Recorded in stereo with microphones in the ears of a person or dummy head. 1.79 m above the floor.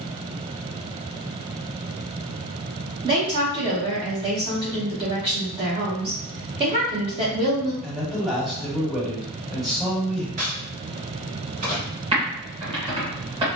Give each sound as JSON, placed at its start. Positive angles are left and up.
{"t": 3.0, "sound": "a woman speaking", "side_deg": -20, "distance_m": 0.7}
{"t": 7.8, "sound": "a man speaking", "side_deg": 0, "distance_m": 1.3}
{"t": 10.4, "sound": "a crack", "side_deg": -35, "distance_m": 1.8}
{"t": 12.1, "sound": "typing on a keyboard", "side_deg": -20, "distance_m": 1.2}